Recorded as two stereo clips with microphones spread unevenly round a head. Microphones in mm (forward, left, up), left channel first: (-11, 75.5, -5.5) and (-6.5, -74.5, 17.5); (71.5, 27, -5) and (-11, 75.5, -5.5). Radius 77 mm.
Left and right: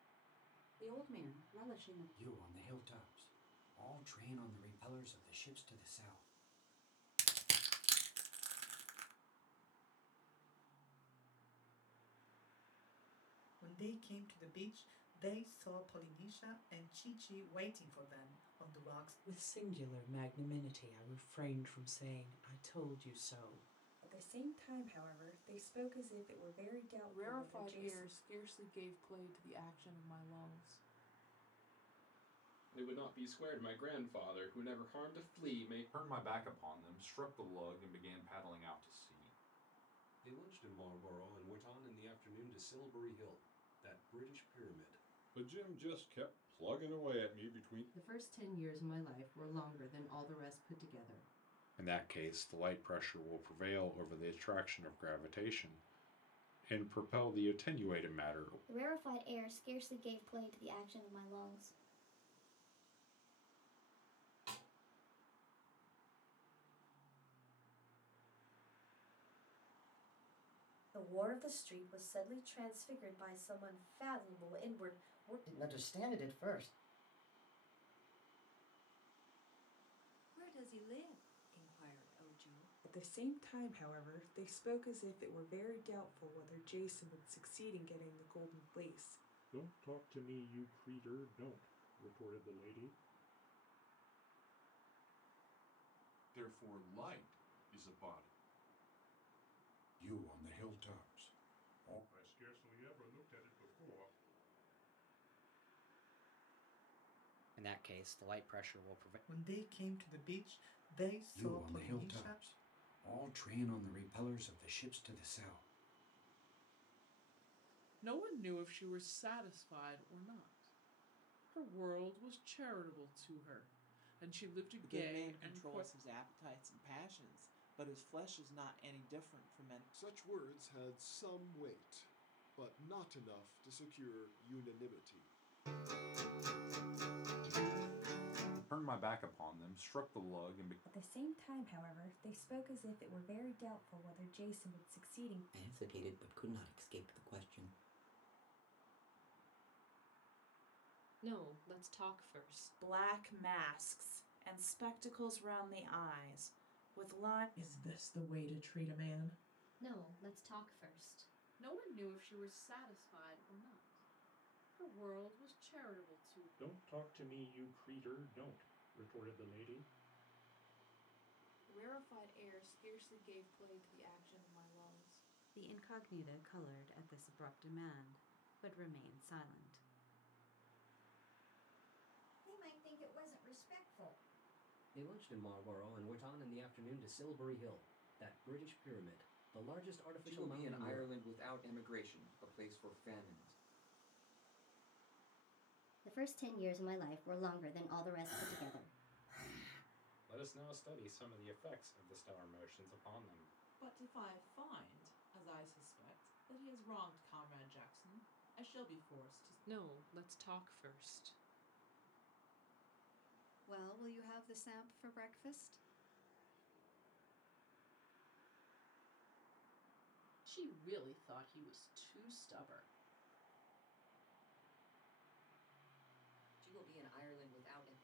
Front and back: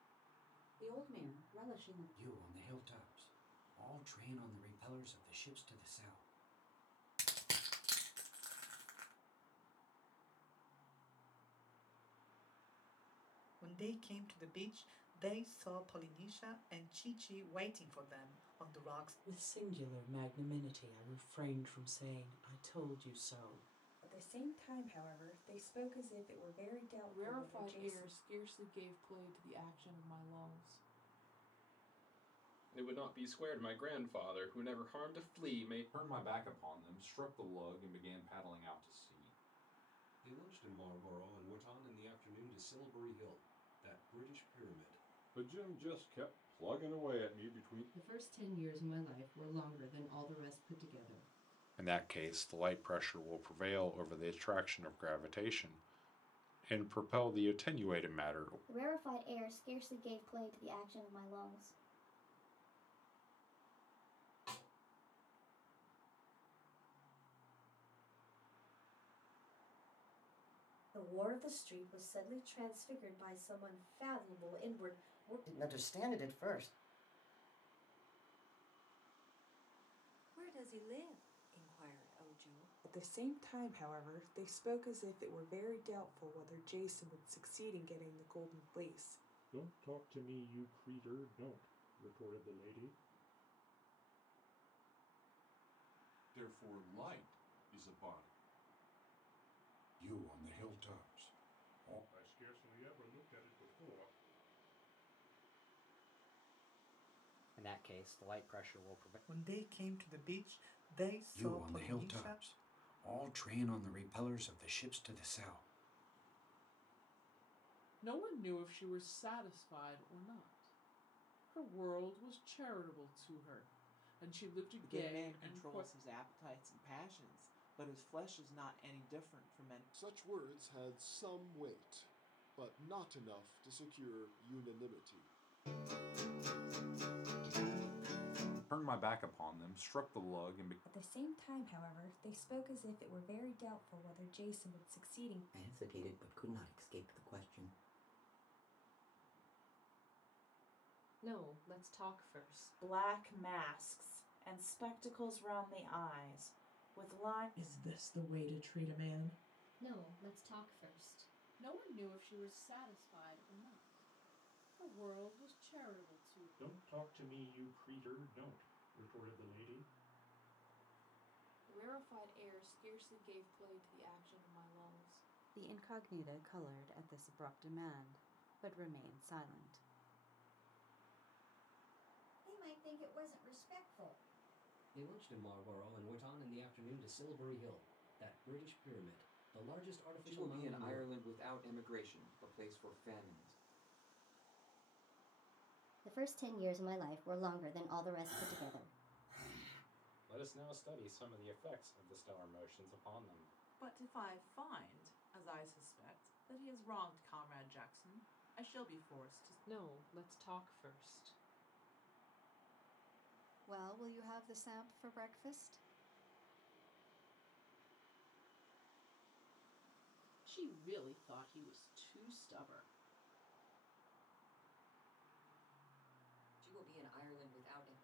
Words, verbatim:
The old man, relishing them. You on the hilltops. All train on the repellers of the ships to the south. When they came to the beach, they saw Polynesia and Chi-Chi waiting for them on the rocks. With singular magnanimity, I refrained from saying, "I told you so." At the same time, however, they spoke as if it were very doubtful. Rarefied air scarcely gave play to the action of my lungs. It would not be squared my grandfather, who never harmed a flea, may... Turned my back upon them, struck the lug, and began paddling out to sea. They lunched in Marlborough and went on in the afternoon to Silbury Hill, that British pyramid. But Jim just kept plugging away at me between... The first ten years of my life were longer than all the rest put together. In that case, the light pressure will prevail over the attraction of gravitation and propel the attenuated matter. The rarefied air scarcely gave play to the action of my lungs. The war of the street was suddenly transfigured by some unfathomable inward work. Didn't understand it at first. Where does he live? Inquired Ojo. At the same time, however, they spoke as if it were very doubtful whether Jason would succeed in getting the golden fleece. "Don't talk to me, you creeter, don't," retorted the lady. Therefore light is a body. You on the hilltops. Oh. I scarcely ever looked at it before. In that case, the light pressure will prevent... When they came to the beach, they saw You on the hilltops. All train on the repellers of the ships to the south. No one knew if she was satisfied or not. Her world was charitable to her, and she lived a gay... The good man controls his appetites and passions, but his flesh is not any different from any... Such words had some weight, but not enough to secure unanimity. Turned my back upon them, struck the lug, and... Be- At the same time, however, they spoke as if it were very doubtful whether Jason would succeed in... I hesitated, but could not escape the question. No, let's talk first. Black masks and spectacles round the eyes, with lines... Is this the way to treat a man? No, let's talk first. No one knew if she was satisfied or not. Her world was charitable to her. Don't talk to me, you creeter, don't, retorted the lady. The rarefied air scarcely gave play to the action of my lungs. The incognita colored at this abrupt demand, but remained silent. They might think it wasn't respectful. They lunched in Marlborough and went on in the afternoon to Silbury Hill, that British pyramid, the largest artificial mountain in Ireland without emigration, a place for famines. The first ten years of my life were longer than all the rest put together. Let us now study some of the effects of the stellar motions upon them. But if I find, as I suspect, that he has wronged Comrade Jackson, I shall be forced to... No, let's talk first. Well, will you have the samp for breakfast? She really thought he was too stubborn. She will be in Ireland without him.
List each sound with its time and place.
0.8 s a woman speaking: 160° right, 2 m; by 2.1 s 155° right, 1.0 m
2.2 s a man speaking: 150° left, 1.9 m
7.2 s crushing: 140° right, 0.6 m
13.6 s a man speaking: 70° left, 1.2 m
19.2 s a woman speaking: 135° left, 1.7 m
24.0 s a woman speaking: 60° right, 1.2 m
27.1 s a woman speaking: 170° left, 0.9 m
32.7 s a man speaking: 60° left, 1.0 m
35.9 s a man speaking: 165° right, 1.6 m
40.2 s a man speaking: 150° left, 1.9 m
45.4 s a man speaking: 135° right, 1.1 m
47.9 s a woman speaking: 160° left, 4 m
51.8 s a man speaking: 65° left, 0.7 m
58.7 s a woman speaking: 140° right, 1.1 m
64.5 s a snare drum: 115° right, 1.3 m
70.9 s a woman speaking: 165° right, 2 m
75.5 s a man speaking: 25° left, 1.3 m
80.4 s a woman speaking: 85° left, 1.2 m
82.8 s a woman speaking: 95° left, 1.1 m
89.5 s a man speaking: 150° left, 2.5 m
96.3 s a man speaking: 175° right, 2.5 m
100.0 s a man speaking: 145° left, 1.3 m
102.1 s a man speaking: 170° right, 2.5 m
107.6 s a man speaking: 110° right, 0.5 m
109.3 s a man speaking: 85° left, 1.1 m
111.3 s a man speaking: 55° left, 1.1 m
118.0 s a woman speaking: 75° right, 0.7 m
124.8 s a woman speaking: 115° right, 0.8 m
129.9 s a man speaking: 115° left, 0.7 m
135.7 s a guitar: 155° right, 1.4 m
138.7 s a man speaking: 15° left, 0.6 m
140.8 s a woman speaking: 10° left, 1.2 m
145.5 s a man speaking: 140° right, 0.9 m
151.2 s a woman speaking: 135° right, 0.8 m
152.8 s a woman speaking: 110° right, 0.8 m
157.6 s a woman speaking: 150° left, 3 m
159.8 s a woman speaking: straight behind, 2.5 m
161.6 s a woman speaking: straight behind, 3 m
166.6 s a man speaking: 165° left, 1.9 m
171.7 s a woman speaking: 135° left, 1.2 m
175.6 s a woman speaking: 95° left, 0.7 m
182.4 s a woman speaking: 120° left, 1.6 m
184.9 s a man speaking: 165° left, 2.5 m
190.2 s a man speaking: 165° left, 3 m
196.1 s a woman speaking: 110° left, 0.7 m
198.2 s a gasp: 160° left, 2.5 m
200.3 s a man speaking: 175° left, 2 m
203.8 s a woman speaking: 35° left, 1.5 m
209.7 s a woman speaking: 115° right, 0.5 m
213.7 s a woman speaking: 110° left, 0.6 m
220.5 s a woman speaking: 155° right, 1.6 m
226.6 s a man speaking: 160° left, 2.0 m